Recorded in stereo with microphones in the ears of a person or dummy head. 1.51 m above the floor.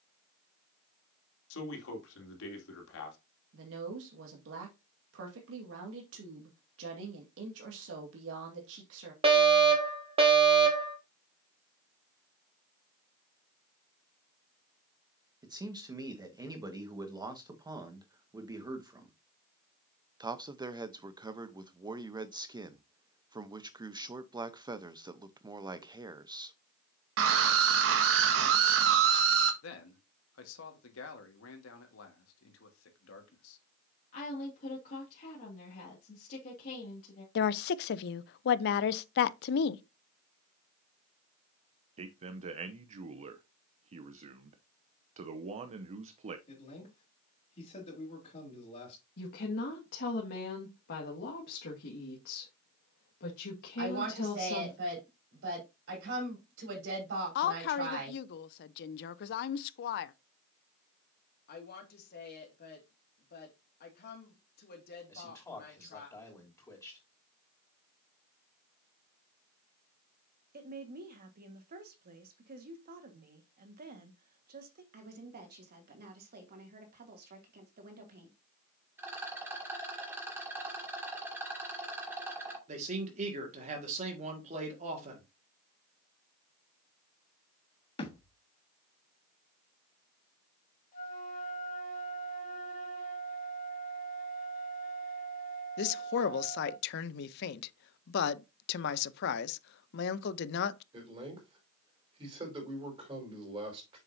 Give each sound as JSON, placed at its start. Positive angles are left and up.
{"t": 1.5, "sound": "a man speaking", "side_deg": 80, "distance_m": 2.5}
{"t": 3.5, "sound": "a woman speaking", "side_deg": -75, "distance_m": 1.9}
{"t": 9.2, "sound": "a fire alarm", "side_deg": -25, "distance_m": 1.5}
{"t": 15.4, "sound": "a man speaking", "side_deg": -25, "distance_m": 1.4}
{"t": 20.2, "sound": "a man speaking", "side_deg": -20, "distance_m": 0.8}
{"t": 27.2, "sound": "a scream", "side_deg": -80, "distance_m": 1.5}
{"t": 29.6, "sound": "a man speaking", "side_deg": 75, "distance_m": 1.7}
{"t": 34.1, "sound": "a woman speaking", "side_deg": 50, "distance_m": 2.5}
{"t": 37.4, "sound": "a woman speaking", "side_deg": 70, "distance_m": 0.5}
{"t": 42.0, "sound": "a man speaking", "side_deg": -45, "distance_m": 0.6}
{"t": 46.5, "sound": "a man speaking", "side_deg": 40, "distance_m": 3.0}
{"t": 49.2, "sound": "a woman speaking", "side_deg": 60, "distance_m": 1.8}
{"t": 53.8, "sound": "a woman speaking", "side_deg": -70, "distance_m": 4.0}
{"t": 57.4, "sound": "a woman speaking", "side_deg": 65, "distance_m": 0.6}
{"t": 61.5, "sound": "a woman speaking", "side_deg": 50, "distance_m": 2.5}
{"t": 65.1, "sound": "a man speaking", "side_deg": 15, "distance_m": 3.5}
{"t": 70.5, "sound": "a woman speaking", "side_deg": -55, "distance_m": 1.6}
{"t": 74.9, "sound": "a woman speaking", "side_deg": -55, "distance_m": 2.5}
{"t": 79.0, "sound": "a rattle", "side_deg": -10, "distance_m": 2.5}
{"t": 82.7, "sound": "a man speaking", "side_deg": -40, "distance_m": 2.0}
{"t": 88.0, "sound": "a thud", "side_deg": 30, "distance_m": 1.4}
{"t": 90.9, "sound": "a flute", "side_deg": 50, "distance_m": 2.5}
{"t": 95.8, "sound": "a man speaking", "side_deg": 65, "distance_m": 0.6}
{"t": 100.9, "sound": "a man speaking", "side_deg": -25, "distance_m": 4.5}